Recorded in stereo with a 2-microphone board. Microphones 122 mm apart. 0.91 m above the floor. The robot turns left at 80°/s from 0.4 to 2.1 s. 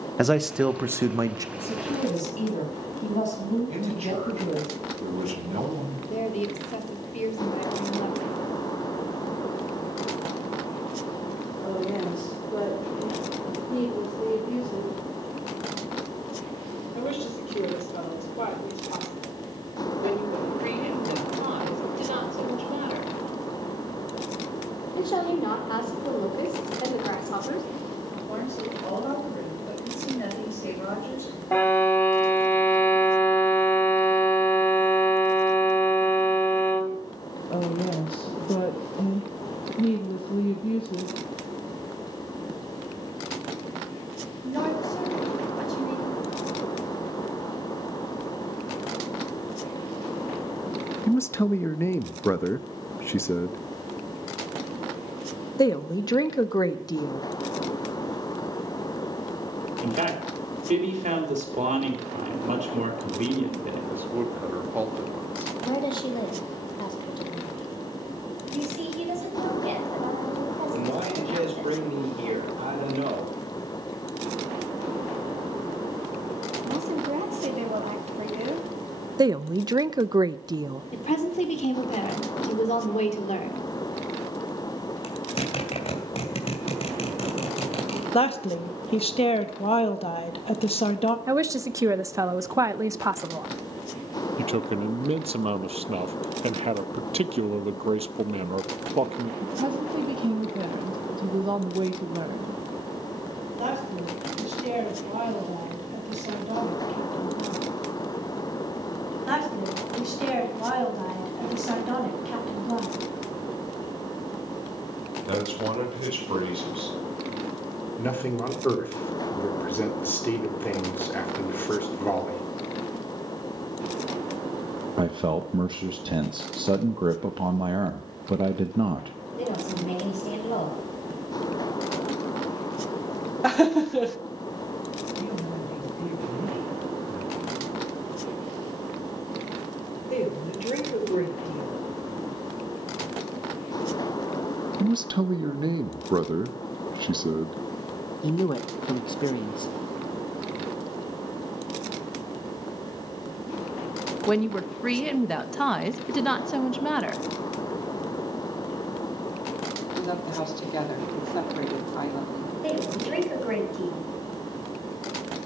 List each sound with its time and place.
0.2 s a man speaking: centre (ahead or behind), 0.8 m; by 1.5 s 30° right (ahead or behind), 0.8 m
1.6 s a woman speaking: 130° left, 6.5 m; by 4.7 s 85° left, 6.5 m
3.7 s a man speaking: 55° right (ahead or behind), 6.5 m
6.1 s a woman speaking: 70° left (ahead or behind), 2 m
11.6 s a woman speaking: 10° left (ahead or behind), 3 m
16.9 s a woman speaking: 60° left (ahead or behind), 3.5 m
20.0 s a woman speaking: 80° right, 4 m
24.9 s a woman speaking: 35° left (ahead or behind), 3 m
28.3 s a woman speaking: 20° left (ahead or behind), 5.5 m
31.5 s a violin: 15° left (ahead or behind), 0.8 m
37.5 s a woman speaking: 45° left (ahead or behind), 1.2 m
44.4 s a woman speaking: 5° right (ahead or behind), 7 m
51.1 s a man speaking: 20° left (ahead or behind), 0.6 m
55.6 s a woman speaking: 30° left (ahead or behind), 0.9 m
59.8 s a man speaking: 80° right, 4 m
63.9 s a man speaking: 15° right (ahead or behind), 1.7 m
65.6 s a woman speaking: 40° left (ahead or behind), 2 m
68.5 s a woman speaking: 60° right (ahead or behind), 7 m
70.7 s a man speaking: 60° right (ahead or behind), 3 m
76.7 s a woman speaking: 60° right (ahead or behind), 2 m
79.2 s a woman speaking: 35° right (ahead or behind), 0.5 m
80.9 s a woman speaking: 70° left (ahead or behind), 2 m
85.0 s a zipper: 55° left (ahead or behind), 2 m
88.1 s a woman speaking: 55° left (ahead or behind), 1.3 m
91.3 s a woman speaking: 25° right (ahead or behind), 0.7 m
94.4 s a man speaking: 55° right (ahead or behind), 0.6 m
99.4 s a woman speaking: 40° right (ahead or behind), 0.9 m
103.6 s a woman speaking: 65° right (ahead or behind), 6.5 m
109.3 s a woman speaking: 5° right (ahead or behind), 6.5 m
115.3 s a man speaking: 50° right (ahead or behind), 4.5 m
118.0 s a man speaking: 15° left (ahead or behind), 2.5 m
125.0 s a man speaking: 40° right (ahead or behind), 0.7 m
129.4 s a woman speaking: 70° left (ahead or behind), 4.5 m
133.4 s laughter: centre (ahead or behind), 1.0 m
135.2 s a man speaking: 5° right (ahead or behind), 5 m
140.1 s a woman speaking: 75° left (ahead or behind), 3.5 m
144.8 s a man speaking: 40° right (ahead or behind), 0.8 m
148.2 s a man speaking: 40° left (ahead or behind), 0.8 m
154.3 s a woman speaking: 5° left (ahead or behind), 1.0 m
159.9 s a woman speaking: 35° left (ahead or behind), 2.5 m
162.6 s a woman speaking: centre (ahead or behind), 7 m